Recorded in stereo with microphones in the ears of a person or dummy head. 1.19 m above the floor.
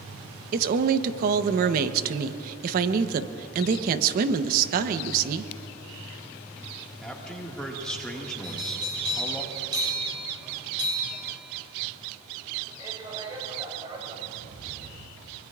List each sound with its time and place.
0.5 s a woman speaking: 45° right (ahead or behind), 0.9 m
7.0 s a man speaking: 10° left (ahead or behind), 1.9 m
8.4 s a bell: 20° right (ahead or behind), 3 m
14.3 s a rattle: 75° right (ahead or behind), 3.5 m